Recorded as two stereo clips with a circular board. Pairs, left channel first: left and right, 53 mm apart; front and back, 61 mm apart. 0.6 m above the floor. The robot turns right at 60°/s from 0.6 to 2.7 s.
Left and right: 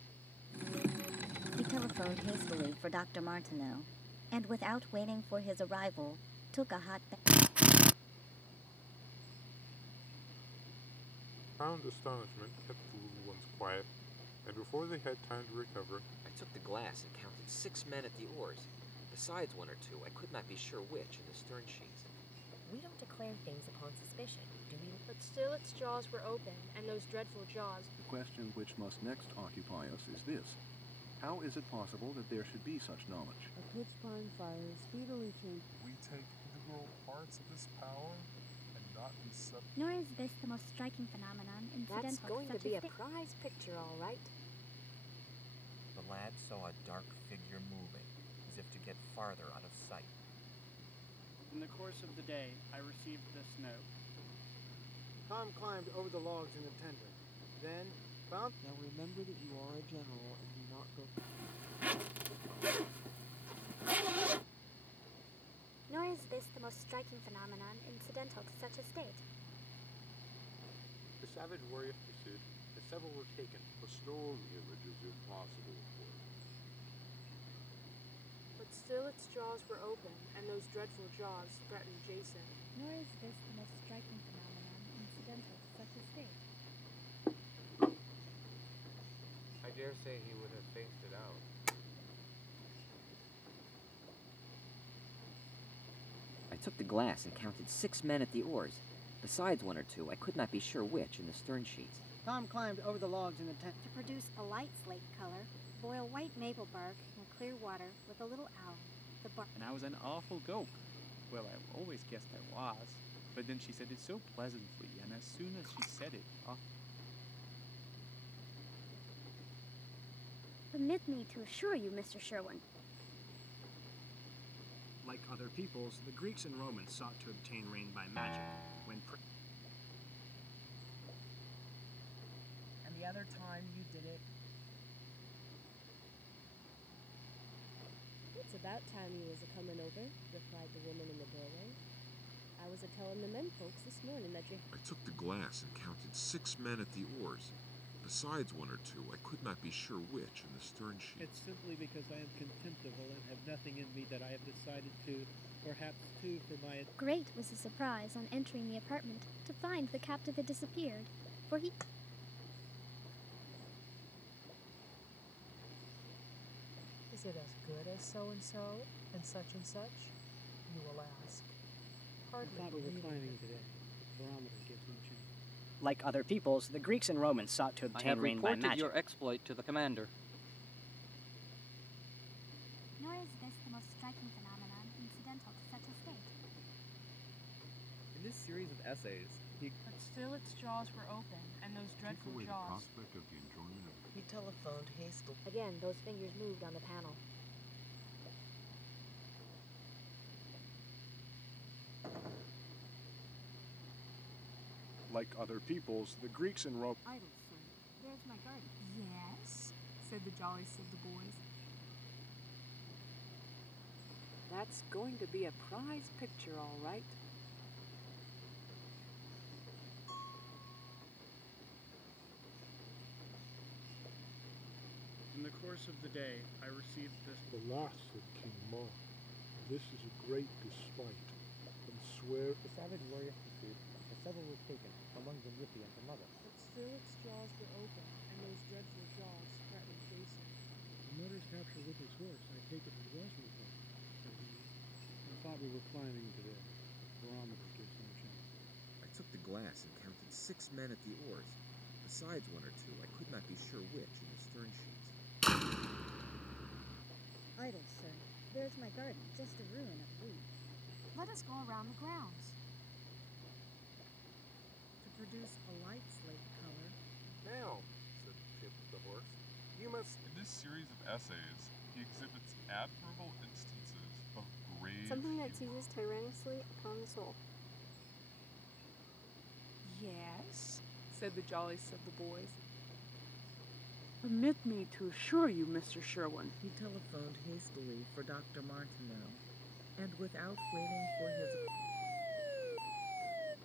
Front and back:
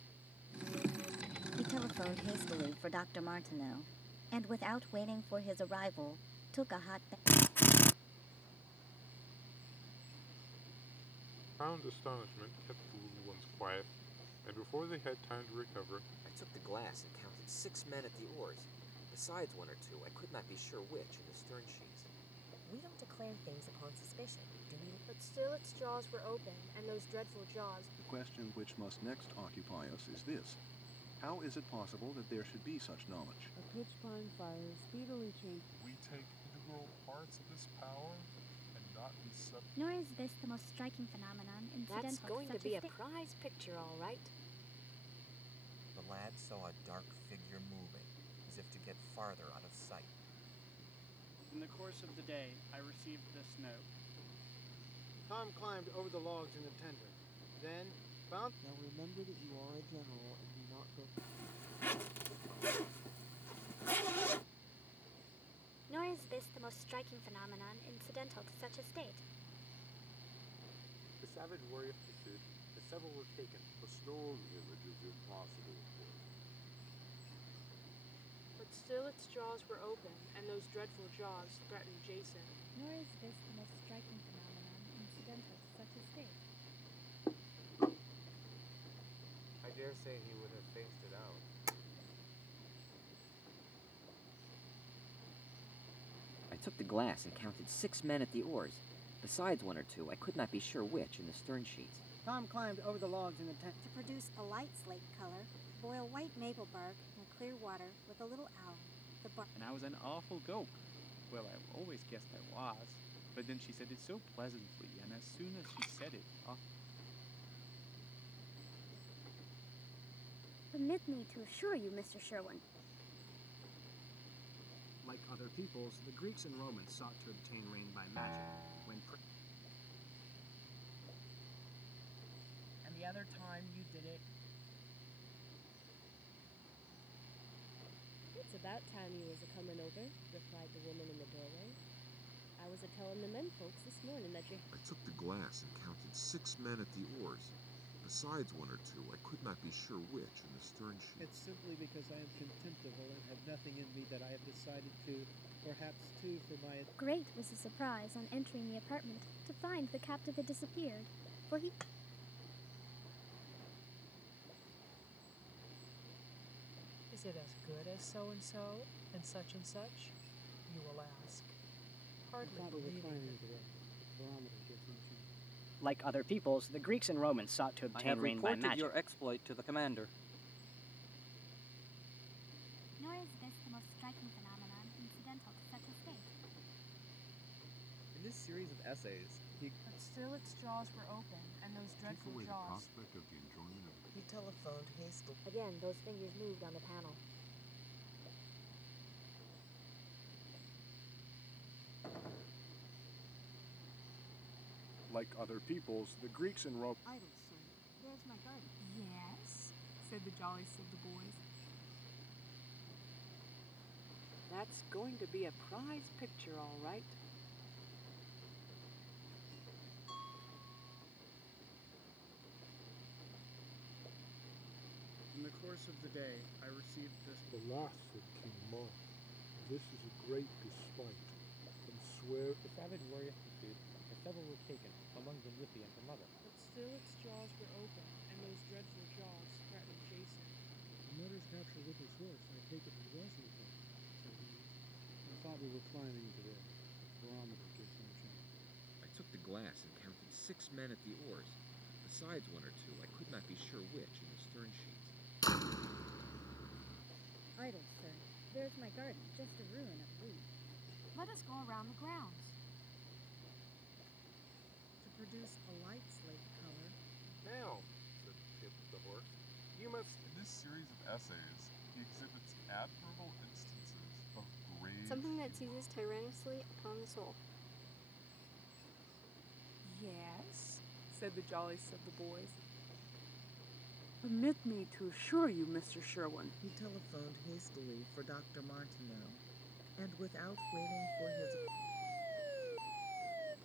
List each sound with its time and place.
1.6 s a woman speaking: 115° right; by 7.2 s 50° right
7.3 s a drill: 35° right
11.6 s a man speaking: 70° left
16.2 s a man speaking: 25° left
22.7 s a woman speaking: 145° left
25.1 s a woman speaking: 160° right
28.0 s a man speaking: 65° right
33.6 s a woman speaking: 60° right
35.7 s a man speaking: 70° right
39.8 s a woman speaking: 110° left
41.9 s a woman speaking: 90° left
46.0 s a man speaking: 140° left
51.5 s a man speaking: 120° left
55.3 s a man speaking: 75° right
58.6 s a woman speaking: 170° left
61.2 s a zipper: 40° right
65.9 s a woman speaking: 80° right
71.2 s a man speaking: 165° left
73.8 s a man speaking: 160° right
78.6 s a woman speaking: 75° right
82.8 s a woman speaking: 130° right
87.3 s dishes clattering: 30° left
89.6 s a man speaking: 145° right
91.7 s tapping: 170° left
96.5 s a man speaking: 50° left
102.3 s a man speaking: 155° right
103.8 s a woman speaking: 145° right
109.5 s a man speaking: 40° right
115.6 s a splash: 75° right
120.7 s a woman speaking: 20° left
125.0 s a man speaking: 5° left
128.2 s a piano: 160° left
132.8 s a woman speaking: 115° right
138.3 s a woman speaking: 55° right
144.7 s a man speaking: straight behind
151.2 s a man speaking: 155° left
157.0 s a woman speaking: 15° right
161.8 s chopping: 80° left
167.1 s a woman speaking: 90° left
172.4 s a man speaking: 170° right
175.8 s a man speaking: 30° left
177.9 s a man speaking: 30° right
183.0 s a woman speaking: 60° left
188.2 s a man speaking: 140° left
189.9 s a woman speaking: 160° left
192.0 s a man speaking: 45° right
194.1 s a woman speaking: 20° left
195.4 s a woman speaking: 160° right
202.0 s a gunshot: 50° right
205.1 s a man speaking: 25° right
207.1 s a woman speaking: 35° right
208.8 s a woman speaking: 55° right
214.5 s a woman speaking: 60° left
220.1 s a piano: 105° left
225.3 s a man speaking: 160° left
227.5 s a man speaking: 25° left
232.6 s a man speaking: 65° right
236.4 s a woman speaking: 90° right
241.1 s a man speaking: 35° left
245.2 s a man speaking: 145° left
249.0 s a man speaking: 110° right
255.4 s a door slam: 10° left
257.6 s a woman speaking: 115° left
261.1 s a woman speaking: 65° right
265.0 s a woman speaking: 135° right
267.4 s a man speaking: 60° right
270.3 s a man speaking: 10° right
275.1 s a woman speaking: 90° left
279.8 s a woman speaking: 155° left
284.2 s a woman speaking: 35° left
286.6 s a woman speaking: 35° right
290.6 s a fire alarm: 135° right